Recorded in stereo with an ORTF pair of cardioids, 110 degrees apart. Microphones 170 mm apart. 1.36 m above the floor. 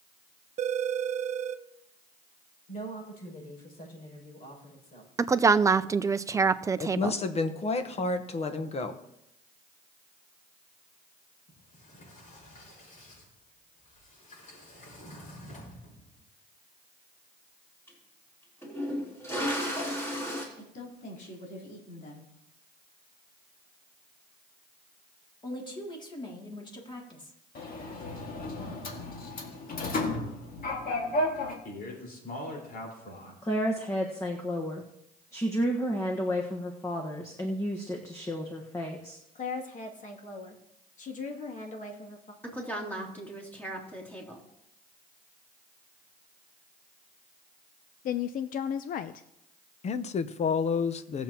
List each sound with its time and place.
0.6 s a phone ringing: 45° right, 0.8 m
2.7 s a woman speaking: 60° left, 6 m
5.2 s a woman speaking: 20° right, 0.6 m
6.8 s a woman speaking: 40° left, 1.2 m
11.5 s a sliding door: 50° left, 7 m
17.9 s a toilet flushing: 15° left, 4 m
20.6 s a woman speaking: 50° left, 4 m
25.4 s a woman speaking: 25° left, 3 m
27.6 s a sliding door: 55° left, 2 m
31.6 s a man speaking: 65° left, 4.5 m
33.4 s a woman speaking: 20° left, 1.4 m
39.4 s a woman speaking: 45° left, 2.5 m
42.4 s a woman speaking: 10° left, 3 m
48.0 s a woman speaking: 55° left, 0.5 m
49.8 s a man speaking: 40° left, 0.7 m